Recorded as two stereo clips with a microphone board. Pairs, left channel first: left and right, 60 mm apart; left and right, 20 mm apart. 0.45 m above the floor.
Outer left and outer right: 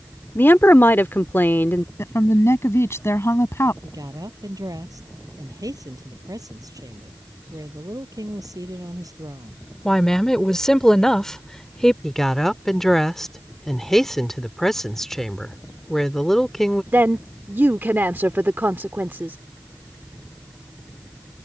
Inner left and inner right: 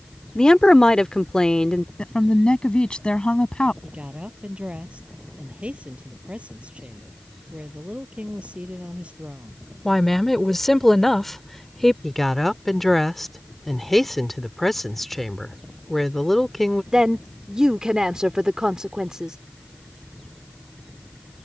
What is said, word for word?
The emperor might have complained and that from the neck of each there hung a pouch. He got up and dressed and hastened to the presence chamber, where the little king was seated on his throne. Why, ma'am, it was simple enough. He, he got up and dressed and hastened to the presence chamber, where the little king was... Then you can answer for the consequences.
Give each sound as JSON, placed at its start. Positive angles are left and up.
{"t": 0.3, "sound": "a woman speaking", "side_deg": 35}
{"t": 2.0, "sound": "a woman speaking", "side_deg": 50}
{"t": 3.8, "sound": "a woman speaking", "side_deg": -85}
{"t": 9.8, "sound": "a woman speaking", "side_deg": 10}
{"t": 12.0, "sound": "a woman speaking", "side_deg": 5}
{"t": 16.9, "sound": "a woman speaking", "side_deg": -35}